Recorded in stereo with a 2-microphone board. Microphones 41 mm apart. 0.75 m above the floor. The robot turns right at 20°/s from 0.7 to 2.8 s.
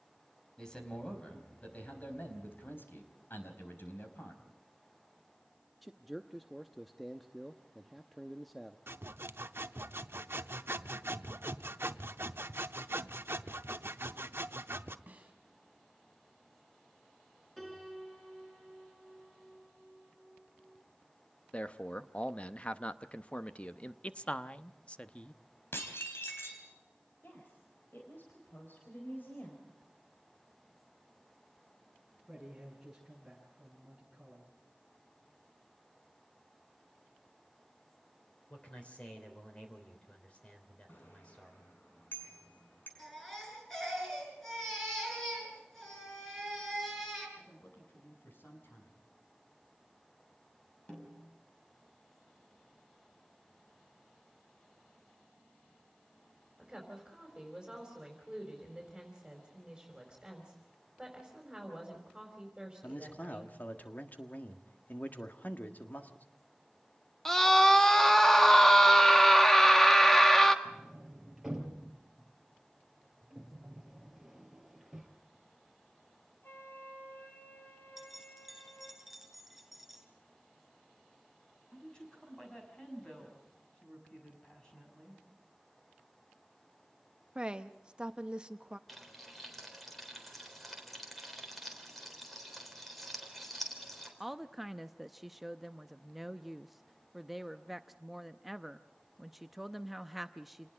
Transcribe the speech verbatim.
They said, moreover, that they had their men with Kerensky, and that they were doing their part. Chick jerked his horse to a standstill and half turned in the saddle. Therefore, all men have not the conformity of im- It's thine, said he. Yes, it was to pose for the museum. Freddie had just come back from Monte Carlo. What can I say that will enable you to understand the depth of my sorrow? I've been looking for you for some time. A cup of coffee was also included in the ten cents initial expense, but I somehow wasn't coffee thirsty. From this cloud fell a torrential rain, in which were hundreds of mussels. Why did you come by that handbill? She repeated passionately. Pray, stop and listen quietly. All the kindness that she showed them was of no use, for they were vexed more than ever when she told them how happy she'd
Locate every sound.
0.6 s a man speaking: 15° left, 4 m; by 4.4 s 60° left, 4 m
5.8 s a man speaking: centre (ahead or behind), 0.8 m
8.9 s sawing: 75° right (ahead or behind), 0.7 m
15.1 s a snare drum: 40° right (ahead or behind), 4 m
17.6 s a piano: 10° left (ahead or behind), 7 m
21.5 s a man speaking: 30° left (ahead or behind), 0.8 m
24.0 s a man speaking: 30° left (ahead or behind), 0.8 m
25.7 s dishes clattering: 80° left, 3.5 m
27.2 s a woman speaking: 55° left (ahead or behind), 4 m
32.3 s a man speaking: centre (ahead or behind), 9 m
38.5 s a man speaking: 30° left (ahead or behind), 3.5 m
40.9 s a bicycle bell: 50° left (ahead or behind), 6 m
43.0 s a baby crying: 10° left (ahead or behind), 6.5 m
47.4 s a man speaking: 60° left (ahead or behind), 7 m
50.9 s a snare drum: 25° left (ahead or behind), 5.5 m
56.6 s a woman speaking: 5° right (ahead or behind), 4 m
62.8 s a man speaking: 45° left (ahead or behind), 1.7 m
67.2 s a scream: 10° left (ahead or behind), 1.6 m
70.7 s a sliding door: 5° right (ahead or behind), 3.5 m
76.4 s a flute: 55° left (ahead or behind), 4 m
78.0 s keys jangling: centre (ahead or behind), 7 m
81.7 s a woman speaking: 20° left (ahead or behind), 6.5 m
87.3 s a woman speaking: 25° right (ahead or behind), 1.0 m
88.9 s frying: centre (ahead or behind), 3.5 m
94.2 s a woman speaking: 5° right (ahead or behind), 0.6 m